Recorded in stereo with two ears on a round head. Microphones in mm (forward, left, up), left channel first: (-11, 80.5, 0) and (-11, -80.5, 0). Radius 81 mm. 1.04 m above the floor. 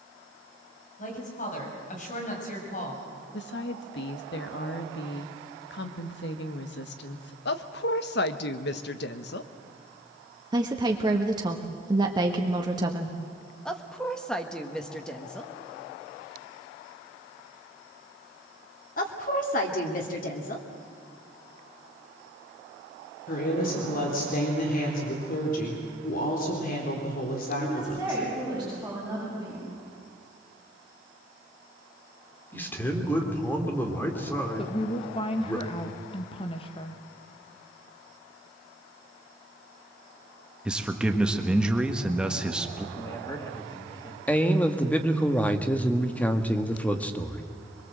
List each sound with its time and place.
1.0 s a woman speaking: 45° left (ahead or behind), 6.5 m
3.3 s a woman speaking: 65° left (ahead or behind), 1.8 m
7.5 s a woman speaking: 65° left (ahead or behind), 1.2 m
10.5 s a woman speaking: 25° right (ahead or behind), 1.4 m
13.7 s a woman speaking: 5° left (ahead or behind), 1.5 m
19.0 s a woman speaking: 45° left (ahead or behind), 2.5 m
23.3 s a woman speaking: 50° left (ahead or behind), 4 m
27.6 s a woman speaking: 5° right (ahead or behind), 8 m
32.5 s a man speaking: 10° left (ahead or behind), 3 m
34.6 s a woman speaking: 30° left (ahead or behind), 1.2 m
40.6 s a man speaking: 5° right (ahead or behind), 1.6 m
43.0 s a man speaking: 20° left (ahead or behind), 2.5 m
44.3 s a man speaking: 10° left (ahead or behind), 1.6 m